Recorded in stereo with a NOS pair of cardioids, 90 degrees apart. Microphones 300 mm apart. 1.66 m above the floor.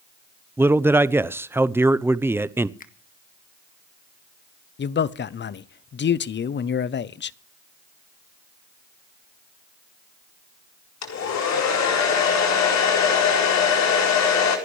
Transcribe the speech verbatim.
Little did I guess how dear it would be at in. You've both got money, due to you when you're of age.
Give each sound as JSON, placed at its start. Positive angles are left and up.
{"t": 0.6, "sound": "a man speaking", "azimuth_deg": -10, "distance_m": 0.7}
{"t": 2.8, "sound": "a finger snap", "azimuth_deg": 30, "distance_m": 1.7}
{"t": 4.8, "sound": "a man speaking", "azimuth_deg": 35, "distance_m": 0.8}
{"t": 11.0, "sound": "a hair dryer", "azimuth_deg": 65, "distance_m": 4.5}